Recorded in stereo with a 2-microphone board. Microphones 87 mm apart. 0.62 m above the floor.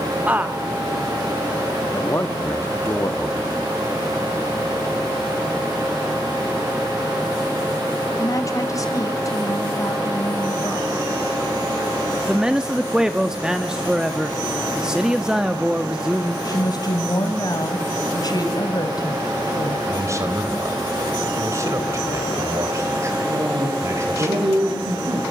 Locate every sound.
0.3 s a woman speaking: 20° right (ahead or behind), 1.6 m
1.9 s a man speaking: 30° left (ahead or behind), 1.2 m
8.2 s a woman speaking: 40° left (ahead or behind), 3.5 m
12.3 s a man speaking: 5° right (ahead or behind), 1.1 m
16.4 s a woman speaking: 50° left (ahead or behind), 3.5 m
19.9 s a man speaking: 35° right (ahead or behind), 3.5 m
23.3 s a man speaking: 85° right, 9.5 m